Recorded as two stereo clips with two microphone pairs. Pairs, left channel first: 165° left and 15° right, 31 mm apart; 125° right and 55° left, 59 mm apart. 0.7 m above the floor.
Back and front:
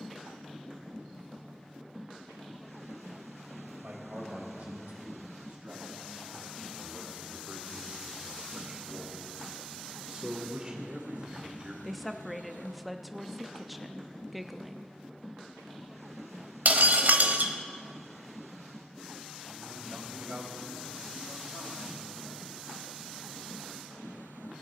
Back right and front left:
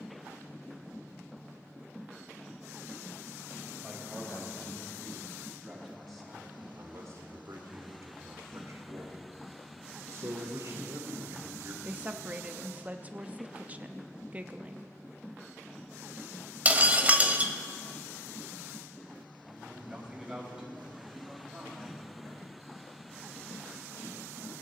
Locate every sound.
3.8 s a man speaking: 50° right, 3 m; by 6.6 s 40° right, 5.5 m
6.8 s a man speaking: 50° left, 2 m
11.8 s a woman speaking: 80° left, 0.7 m
16.6 s breaking glass: 5° right, 1.0 m
19.4 s a man speaking: 25° right, 4.5 m